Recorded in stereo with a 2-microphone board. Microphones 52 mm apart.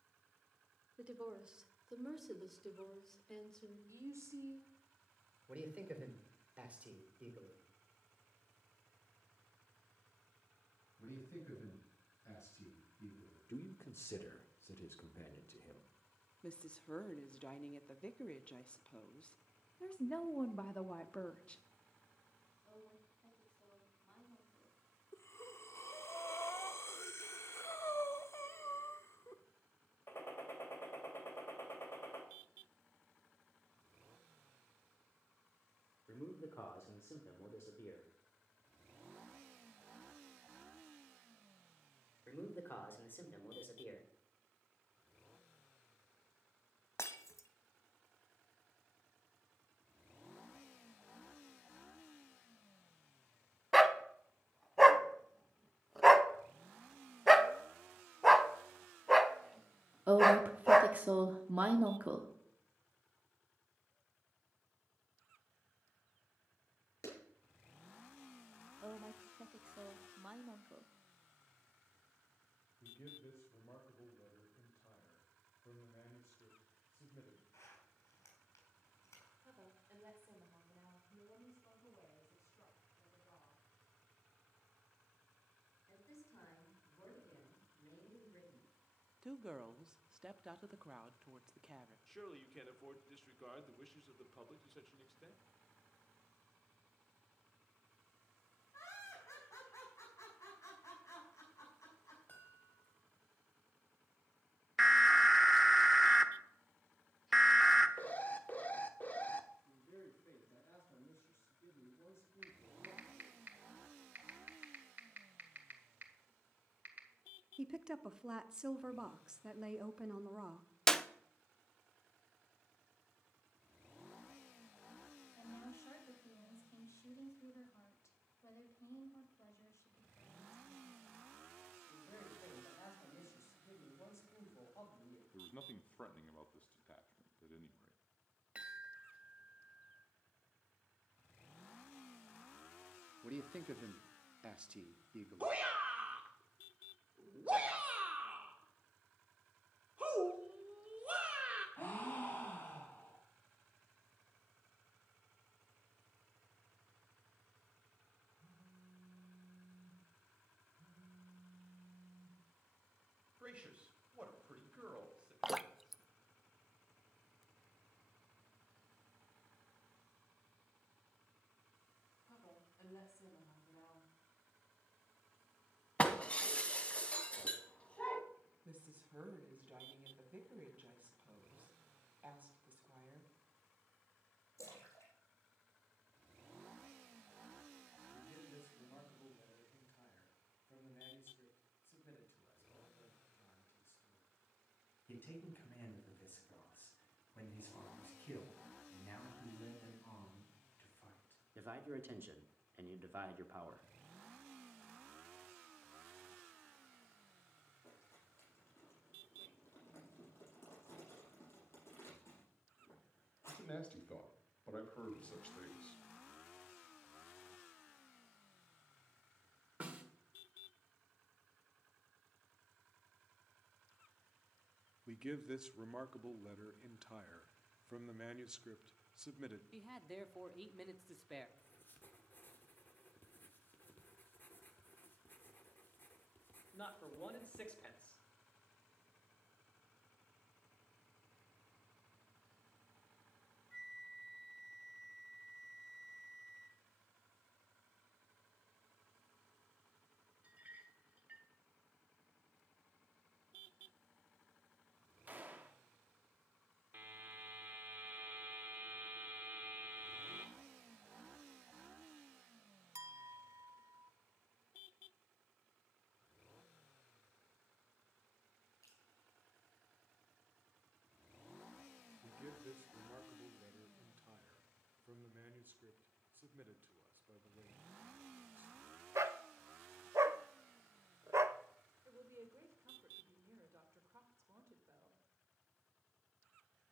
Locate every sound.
1.0 s a woman speaking: 25° right (ahead or behind), 1.5 m; by 3.8 s 15° left (ahead or behind), 2 m
3.9 s a woman speaking: 70° right (ahead or behind), 1.8 m
5.5 s a man speaking: 25° right (ahead or behind), 2.5 m
11.0 s a man speaking: 65° left (ahead or behind), 8.5 m
13.5 s a man speaking: 55° left (ahead or behind), 1.1 m
16.4 s a woman speaking: 20° left (ahead or behind), 0.8 m
19.8 s a woman speaking: 25° left (ahead or behind), 0.7 m
22.6 s a woman speaking: 20° left (ahead or behind), 4.5 m
25.1 s breathing: 60° left (ahead or behind), 0.7 m
30.1 s a gunshot: 55° left (ahead or behind), 2.5 m
36.1 s a man speaking: 60° left (ahead or behind), 1.8 m
42.3 s a man speaking: 40° left (ahead or behind), 2.5 m
47.0 s breaking glass: 70° left (ahead or behind), 1.1 m
53.7 s a dog barking: centre (ahead or behind), 0.8 m
60.1 s a woman speaking: 30° right (ahead or behind), 1.1 m
67.0 s a clap: 70° left (ahead or behind), 6.5 m
68.8 s a woman speaking: 20° right (ahead or behind), 0.6 m
72.8 s a man speaking: 70° left (ahead or behind), 2.5 m
77.5 s a zipper: 70° left (ahead or behind), 5 m
79.4 s a woman speaking: 40° right (ahead or behind), 2.5 m
81.1 s a woman speaking: 70° left (ahead or behind), 5 m
85.9 s a woman speaking: 75° left (ahead or behind), 6 m
89.2 s a woman speaking: 15° right (ahead or behind), 0.6 m
92.1 s a man speaking: 5° left (ahead or behind), 1.4 m
98.7 s laughter: 75° left (ahead or behind), 5.5 m
102.3 s a chime: 40° left (ahead or behind), 3.5 m
104.8 s an alarm: centre (ahead or behind), 1.0 m
108.0 s an alarm: 35° left (ahead or behind), 1.0 m
109.7 s a man speaking: 60° left (ahead or behind), 7.5 m
112.4 s typing on a keyboard: 35° right (ahead or behind), 1.9 m
117.6 s a woman speaking: 15° right (ahead or behind), 0.8 m
120.9 s a clap: 10° left (ahead or behind), 0.6 m
125.4 s a woman speaking: 70° left (ahead or behind), 3 m
131.9 s a man speaking: 70° left (ahead or behind), 4 m
135.3 s a man speaking: 30° left (ahead or behind), 0.7 m
138.6 s a chime: 25° right (ahead or behind), 2 m
143.2 s a man speaking: 20° right (ahead or behind), 0.6 m
145.4 s a shout: 30° right (ahead or behind), 1.9 m
151.8 s a gasp: 40° left (ahead or behind), 2.5 m
158.4 s a phone buzzing: 40° right (ahead or behind), 4 m
163.4 s a man speaking: 25° right (ahead or behind), 3 m
165.4 s dripping: 5° right (ahead or behind), 0.5 m
172.2 s a woman speaking: 80° left, 5 m
176.0 s breaking glass: 25° left (ahead or behind), 1.3 m
178.7 s a woman speaking: 35° right (ahead or behind), 3 m
184.6 s a splash: 85° left, 5 m
188.1 s a man speaking: 50° left (ahead or behind), 3.5 m
195.1 s a man speaking: 40° left (ahead or behind), 4.5 m
201.6 s a man speaking: 45° right (ahead or behind), 1.2 m
207.8 s crumpling: 60° left (ahead or behind), 8.5 m
213.5 s a man speaking: 25° left (ahead or behind), 2.5 m
219.8 s a snare drum: 25° right (ahead or behind), 1.8 m
225.1 s a man speaking: 15° right (ahead or behind), 0.7 m
229.7 s a man speaking: centre (ahead or behind), 0.9 m
231.6 s writing: 40° left (ahead or behind), 1.3 m
236.7 s a man speaking: 25° left (ahead or behind), 2 m
243.7 s a flute: 10° left (ahead or behind), 0.6 m
250.4 s a clink: 30° right (ahead or behind), 1.9 m
255.3 s a gunshot: 35° right (ahead or behind), 1.0 m
256.9 s a buzzer: 40° right (ahead or behind), 1.2 m
262.9 s a clink: 80° right, 0.7 m
268.8 s dripping: 80° left, 7 m
272.2 s a man speaking: 40° right (ahead or behind), 1.4 m
279.1 s a dog barking: 70° right (ahead or behind), 0.7 m
282.1 s a woman speaking: 60° right (ahead or behind), 2 m